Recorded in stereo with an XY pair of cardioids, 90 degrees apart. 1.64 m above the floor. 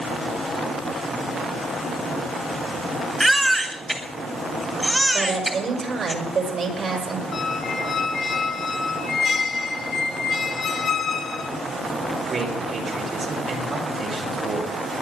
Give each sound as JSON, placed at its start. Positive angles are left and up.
{"t": 3.2, "sound": "a baby crying", "azimuth_deg": -10, "distance_m": 3.0}
{"t": 5.1, "sound": "a woman speaking", "azimuth_deg": -50, "distance_m": 5.5}
{"t": 7.3, "sound": "a squeak", "azimuth_deg": 50, "distance_m": 1.7}
{"t": 12.3, "sound": "a man speaking", "azimuth_deg": -55, "distance_m": 4.5}